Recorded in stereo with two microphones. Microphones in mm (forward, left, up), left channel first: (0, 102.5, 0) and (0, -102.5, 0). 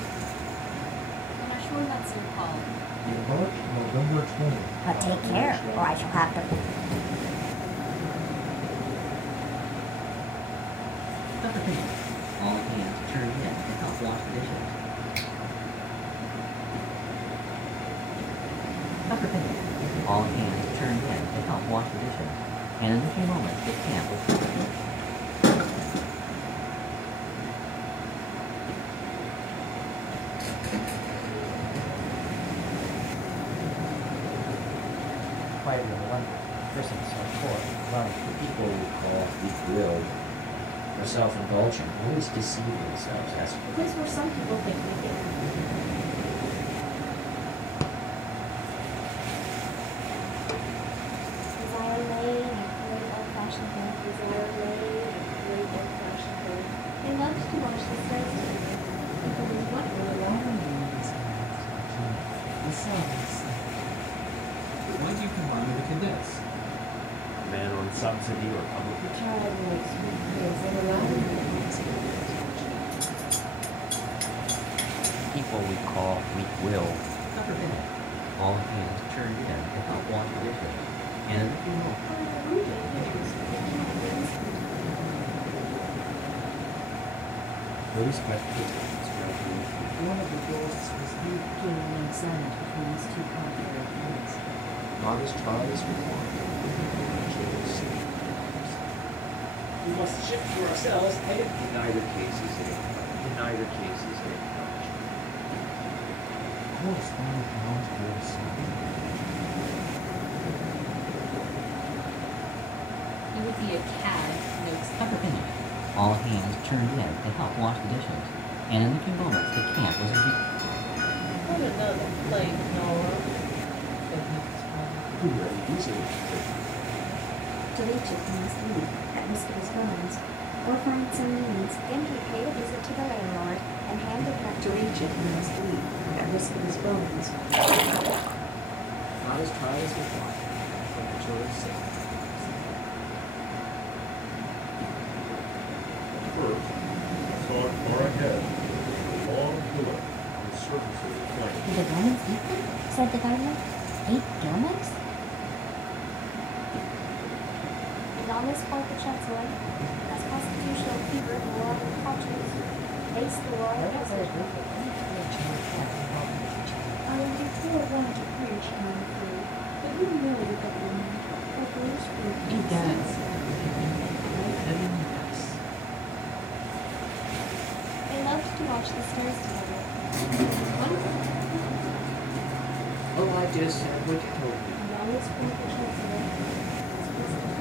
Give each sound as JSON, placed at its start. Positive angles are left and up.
{"t": 1.4, "sound": "a woman speaking", "side_deg": 25, "distance_m": 1.3}
{"t": 3.0, "sound": "a man speaking", "side_deg": -50, "distance_m": 2.0}
{"t": 4.8, "sound": "a woman speaking", "side_deg": 10, "distance_m": 1.0}
{"t": 6.5, "sound": "a squeak", "side_deg": -20, "distance_m": 1.8}
{"t": 11.4, "sound": "a man speaking", "side_deg": -60, "distance_m": 3.0}
{"t": 15.2, "sound": "a finger snap", "side_deg": -50, "distance_m": 5.0}
{"t": 19.1, "sound": "a man speaking", "side_deg": 15, "distance_m": 1.6}
{"t": 24.3, "sound": "a thud", "side_deg": 65, "distance_m": 1.1}
{"t": 30.4, "sound": "a squeak", "side_deg": -50, "distance_m": 1.7}
{"t": 35.6, "sound": "a man speaking", "side_deg": 20, "distance_m": 1.4}
{"t": 38.2, "sound": "a man speaking", "side_deg": -65, "distance_m": 4.0}
{"t": 43.7, "sound": "a woman speaking", "side_deg": -15, "distance_m": 2.5}
{"t": 47.8, "sound": "a rattle", "side_deg": 15, "distance_m": 0.6}
{"t": 51.6, "sound": "a woman speaking", "side_deg": 25, "distance_m": 1.2}
{"t": 54.0, "sound": "a woman speaking", "side_deg": -45, "distance_m": 4.5}
{"t": 57.0, "sound": "a woman speaking", "side_deg": -20, "distance_m": 2.0}
{"t": 59.9, "sound": "a woman speaking", "side_deg": 40, "distance_m": 4.0}
{"t": 64.9, "sound": "a man speaking", "side_deg": -50, "distance_m": 2.5}
{"t": 67.4, "sound": "a man speaking", "side_deg": 10, "distance_m": 1.2}
{"t": 69.0, "sound": "a woman speaking", "side_deg": -45, "distance_m": 2.0}
{"t": 70.6, "sound": "a woman speaking", "side_deg": -45, "distance_m": 4.0}
{"t": 72.9, "sound": "scissors", "side_deg": -45, "distance_m": 3.5}
{"t": 75.2, "sound": "a man speaking", "side_deg": -5, "distance_m": 1.0}
{"t": 77.4, "sound": "a man speaking", "side_deg": -65, "distance_m": 3.5}
{"t": 82.0, "sound": "a woman speaking", "side_deg": 30, "distance_m": 4.0}
{"t": 87.9, "sound": "a man speaking", "side_deg": 50, "distance_m": 1.5}
{"t": 90.0, "sound": "a woman speaking", "side_deg": 35, "distance_m": 2.5}
{"t": 91.5, "sound": "a woman speaking", "side_deg": -45, "distance_m": 3.0}
{"t": 95.0, "sound": "a man speaking", "side_deg": 20, "distance_m": 1.8}
{"t": 99.8, "sound": "a man speaking", "side_deg": -60, "distance_m": 4.0}
{"t": 101.6, "sound": "a man speaking", "side_deg": -50, "distance_m": 4.0}
{"t": 103.2, "sound": "a man speaking", "side_deg": -5, "distance_m": 2.5}
{"t": 106.6, "sound": "a man speaking", "side_deg": 20, "distance_m": 1.0}
{"t": 113.3, "sound": "a woman speaking", "side_deg": 40, "distance_m": 3.5}
{"t": 115.0, "sound": "a man speaking", "side_deg": 25, "distance_m": 1.5}
{"t": 119.3, "sound": "a doorbell", "side_deg": -50, "distance_m": 2.5}
{"t": 121.5, "sound": "a woman speaking", "side_deg": 30, "distance_m": 4.0}
{"t": 125.1, "sound": "a man speaking", "side_deg": -20, "distance_m": 2.5}
{"t": 127.8, "sound": "a woman speaking", "side_deg": -60, "distance_m": 4.0}
{"t": 131.9, "sound": "a woman speaking", "side_deg": -5, "distance_m": 1.4}
{"t": 134.6, "sound": "a woman speaking", "side_deg": -45, "distance_m": 4.5}
{"t": 137.5, "sound": "a splash", "side_deg": -25, "distance_m": 0.8}
{"t": 139.2, "sound": "a man speaking", "side_deg": 25, "distance_m": 3.0}
{"t": 146.1, "sound": "a man speaking", "side_deg": 50, "distance_m": 3.0}
{"t": 151.7, "sound": "a woman speaking", "side_deg": -20, "distance_m": 1.1}
{"t": 158.2, "sound": "a woman speaking", "side_deg": 10, "distance_m": 1.3}
{"t": 163.8, "sound": "a man speaking", "side_deg": 30, "distance_m": 1.5}
{"t": 167.1, "sound": "a woman speaking", "side_deg": -55, "distance_m": 4.5}
{"t": 172.5, "sound": "a woman speaking", "side_deg": 5, "distance_m": 3.0}
{"t": 178.1, "sound": "a woman speaking", "side_deg": 30, "distance_m": 1.6}
{"t": 180.1, "sound": "a squeak", "side_deg": -10, "distance_m": 2.0}
{"t": 183.2, "sound": "a man speaking", "side_deg": 45, "distance_m": 3.0}
{"t": 184.8, "sound": "a woman speaking", "side_deg": -50, "distance_m": 3.5}